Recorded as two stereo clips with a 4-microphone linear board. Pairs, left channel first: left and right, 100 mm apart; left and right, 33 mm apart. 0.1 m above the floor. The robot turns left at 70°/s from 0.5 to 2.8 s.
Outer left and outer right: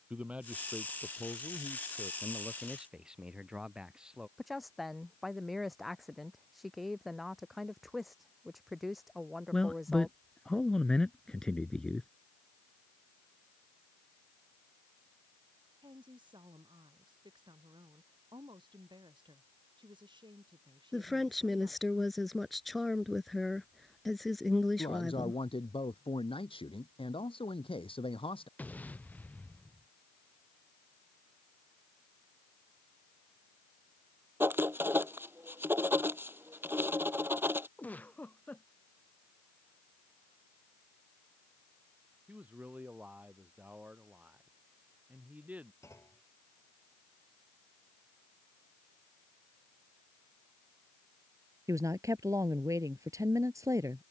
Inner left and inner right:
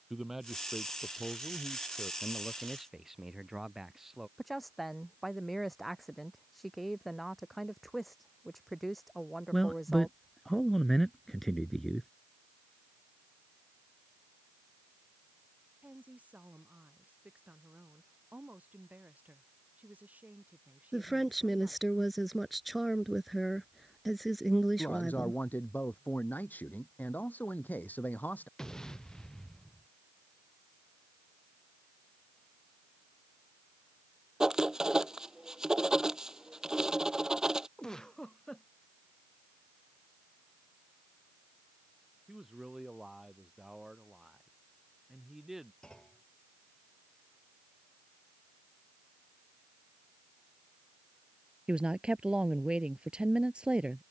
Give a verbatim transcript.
To the magistrate's proposal he took, and the look in his face made her draw back slowly. But just then, by the merest accident, she gave the knot a kind of twist, which produced a wonderful well, result. But hold on a minute, continued the youth. Pansy's solemn eyes, fixed on her own, almost embarrassed her. She was ashamed to think the French minister was as much charmed with her as his English Slugs rival. Are wanted both for night shooting and also in case of a hostile. He was really alive as thou art alive, and he did. He was not kept long in waiting, for ten minutes later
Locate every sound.
0.1 s a man speaking: 165° right; by 2.1 s 80° left
2.2 s a man speaking: 30° left; by 4.3 s 10° right
4.4 s a woman speaking: centre (ahead or behind)
9.5 s a man speaking: 5° left (ahead or behind)
15.8 s a woman speaking: 55° right (ahead or behind)
20.9 s a woman speaking: centre (ahead or behind)
24.8 s a man speaking: 65° left (ahead or behind)
28.6 s an explosion: 20° left (ahead or behind)
34.4 s writing: 20° right (ahead or behind)
37.8 s a giggle: 20° left (ahead or behind)
42.3 s a man speaking: 15° right (ahead or behind)
45.8 s a clunk: 30° left (ahead or behind)
51.7 s a woman speaking: 35° right (ahead or behind)